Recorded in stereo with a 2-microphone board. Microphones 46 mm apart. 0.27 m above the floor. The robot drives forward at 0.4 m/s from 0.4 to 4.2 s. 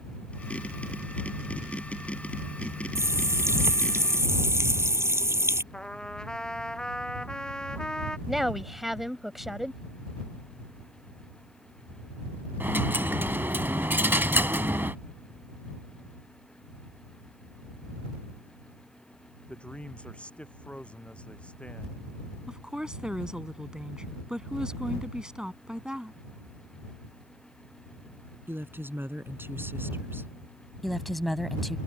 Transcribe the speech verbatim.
Now we have him, Hook shouted. The dreams are stiff frozen as they stand. Of course there is a little danger, but who is going to be stopped by that? He left his mother and two sisters. He left his mother and two...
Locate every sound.
3.0 s a running tap: 80° right; by 5.6 s 75° right (ahead or behind)
5.7 s a trumpet: 20° left (ahead or behind)
8.3 s a woman speaking: 5° right (ahead or behind)
12.6 s a dropped coin: 50° right (ahead or behind)
19.5 s a man speaking: 25° left (ahead or behind)
22.5 s a woman speaking: 15° right (ahead or behind)
28.5 s a woman speaking: 50° right (ahead or behind)
30.8 s a woman speaking: 5° left (ahead or behind)